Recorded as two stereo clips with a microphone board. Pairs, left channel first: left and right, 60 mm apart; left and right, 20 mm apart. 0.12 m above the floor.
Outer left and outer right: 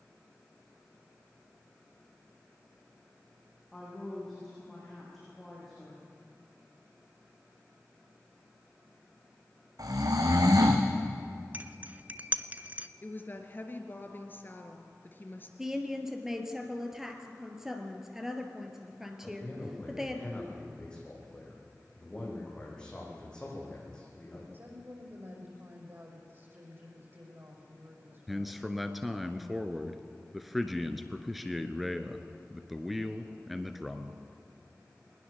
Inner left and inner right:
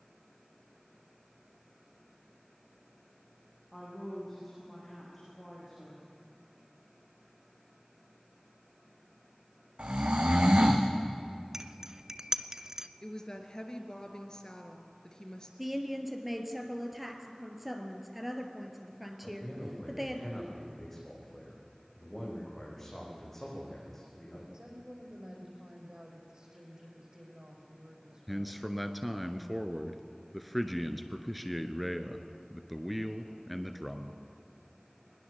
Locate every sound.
3.7 s a woman speaking: 5° left (ahead or behind), 6 m
9.8 s snoring: 80° right, 2.5 m
11.5 s cutlery clinking: 30° right (ahead or behind), 0.7 m
13.0 s a woman speaking: 35° left (ahead or behind), 2 m
15.6 s a woman speaking: 5° right (ahead or behind), 2.5 m
19.2 s a man speaking: 15° left (ahead or behind), 8 m
24.5 s a woman speaking: 40° right (ahead or behind), 6 m
28.3 s a man speaking: centre (ahead or behind), 1.4 m